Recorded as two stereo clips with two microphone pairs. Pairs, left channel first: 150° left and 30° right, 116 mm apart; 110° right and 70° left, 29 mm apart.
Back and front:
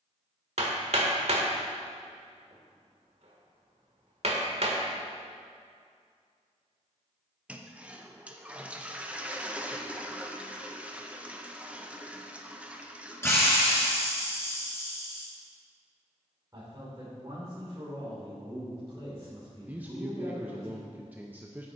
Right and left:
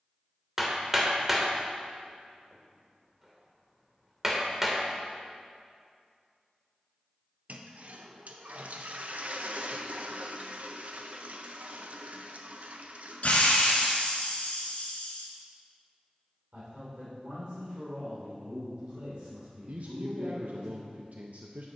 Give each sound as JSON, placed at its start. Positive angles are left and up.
{"t": 0.6, "sound": "hammering", "azimuth_deg": -5, "distance_m": 1.5}
{"t": 7.5, "sound": "a toilet flushing", "azimuth_deg": 50, "distance_m": 0.7}
{"t": 13.2, "sound": "a hiss", "azimuth_deg": -140, "distance_m": 2.5}
{"t": 16.5, "sound": "a man speaking", "azimuth_deg": 35, "distance_m": 3.5}
{"t": 19.7, "sound": "a man speaking", "azimuth_deg": 50, "distance_m": 0.6}